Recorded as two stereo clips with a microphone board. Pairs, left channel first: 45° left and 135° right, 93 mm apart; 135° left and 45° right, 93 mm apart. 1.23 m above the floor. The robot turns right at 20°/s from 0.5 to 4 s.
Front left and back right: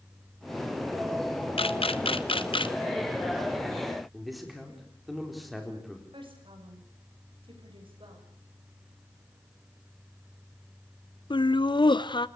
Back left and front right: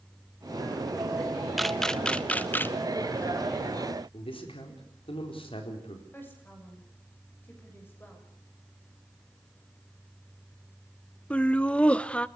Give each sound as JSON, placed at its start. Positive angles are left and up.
{"t": 1.6, "sound": "a camera shutter", "azimuth_deg": 45, "distance_m": 0.8}
{"t": 4.1, "sound": "a man speaking", "azimuth_deg": 135, "distance_m": 4.5}
{"t": 6.1, "sound": "a woman speaking", "azimuth_deg": -155, "distance_m": 6.5}
{"t": 11.3, "sound": "laughter", "azimuth_deg": 60, "distance_m": 0.8}